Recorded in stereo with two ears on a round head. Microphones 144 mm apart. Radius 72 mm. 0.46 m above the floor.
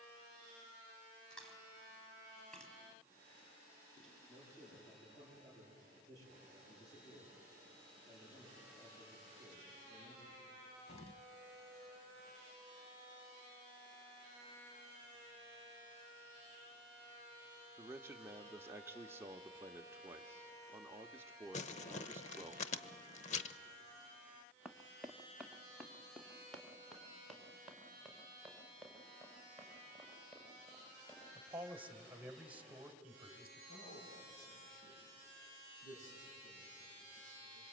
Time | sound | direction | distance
1.3 | chewing | 5° left (ahead or behind) | 4 m
4.3 | a man speaking | 20° left (ahead or behind) | 10 m
10.9 | an explosion | 40° left (ahead or behind) | 0.6 m
17.8 | a man speaking | 15° right (ahead or behind) | 0.8 m
21.5 | crumpling | 45° left (ahead or behind) | 0.9 m
24.6 | running footsteps | centre (ahead or behind) | 1.3 m
31.4 | a man speaking | 10° right (ahead or behind) | 1.9 m
33.7 | a man speaking | 50° left (ahead or behind) | 7.5 m